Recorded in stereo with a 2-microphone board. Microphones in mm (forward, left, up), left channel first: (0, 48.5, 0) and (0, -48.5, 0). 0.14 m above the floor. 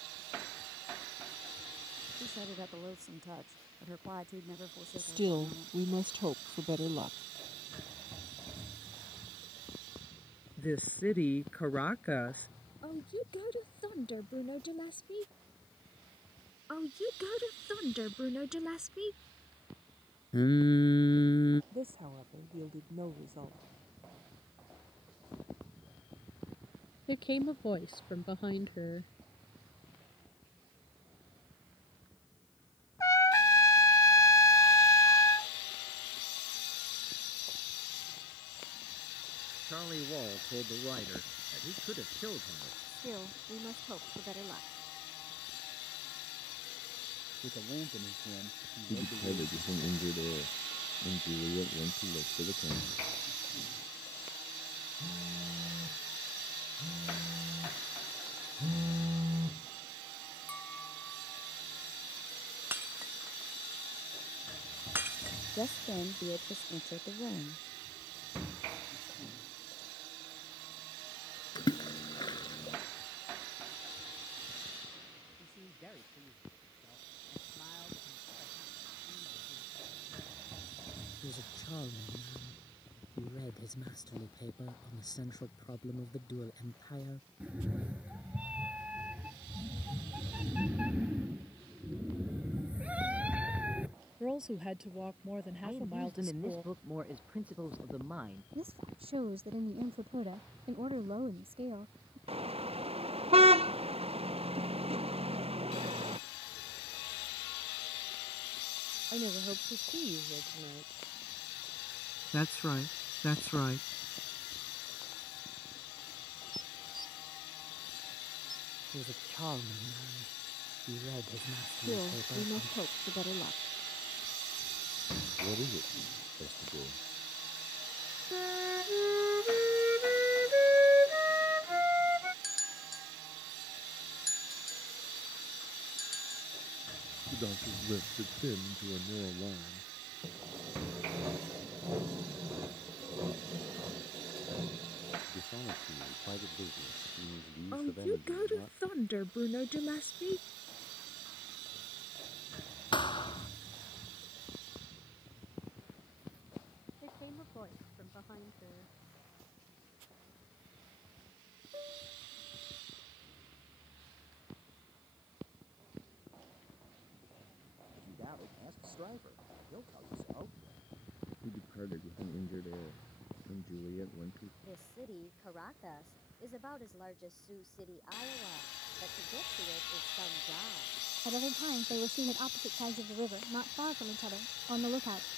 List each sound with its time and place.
2.2 s a woman speaking: 35° right (ahead or behind)
5.0 s a woman speaking: 55° right (ahead or behind)
10.6 s a woman speaking: 15° left (ahead or behind)
12.8 s a woman speaking: 60° left (ahead or behind)
16.7 s a woman speaking: 5° right (ahead or behind)
20.3 s singing: 50° left (ahead or behind)
21.7 s a woman speaking: 75° right (ahead or behind)
27.1 s a woman speaking: 55° left (ahead or behind)
33.0 s a trumpet: 35° left (ahead or behind)
39.7 s a man speaking: 5° right (ahead or behind)
42.9 s a woman speaking: 25° right (ahead or behind)
47.4 s a man speaking: 75° left (ahead or behind)
48.9 s a man speaking: 50° left (ahead or behind)
55.0 s a phone buzzing: 50° right (ahead or behind)
60.5 s a clink: 15° left (ahead or behind)
62.7 s breaking glass: 25° right (ahead or behind)
65.5 s a woman speaking: 30° left (ahead or behind)
71.5 s a splash: 50° left (ahead or behind)
75.4 s a man speaking: 5° left (ahead or behind)
81.2 s a woman speaking: 45° left (ahead or behind)
87.4 s a cat meowing: 15° right (ahead or behind)
94.2 s a woman speaking: 5° right (ahead or behind)
95.6 s a man speaking: 15° right (ahead or behind)
98.5 s a woman speaking: 75° right (ahead or behind)
102.3 s a car horn: 85° right
109.1 s a woman speaking: 65° right (ahead or behind)
112.3 s a man speaking: 20° left (ahead or behind)
116.5 s dishes clattering: 45° left (ahead or behind)
118.9 s a woman speaking: 15° right (ahead or behind)
121.7 s a woman speaking: 55° left (ahead or behind)
125.4 s a man speaking: 55° right (ahead or behind)
128.3 s a flute: 20° right (ahead or behind)
132.4 s a bell: 5° right (ahead or behind)
137.3 s a man speaking: 20° right (ahead or behind)
140.2 s sawing: 30° right (ahead or behind)
145.3 s a man speaking: 55° left (ahead or behind)
147.7 s a woman speaking: 20° left (ahead or behind)
152.9 s a thud: 55° left (ahead or behind)
157.0 s a woman speaking: 35° left (ahead or behind)
161.7 s a piano: 60° right (ahead or behind)
168.0 s a man speaking: 60° right (ahead or behind)
171.4 s a man speaking: 40° left (ahead or behind)
174.6 s a woman speaking: 5° left (ahead or behind)
181.2 s a woman speaking: 65° right (ahead or behind)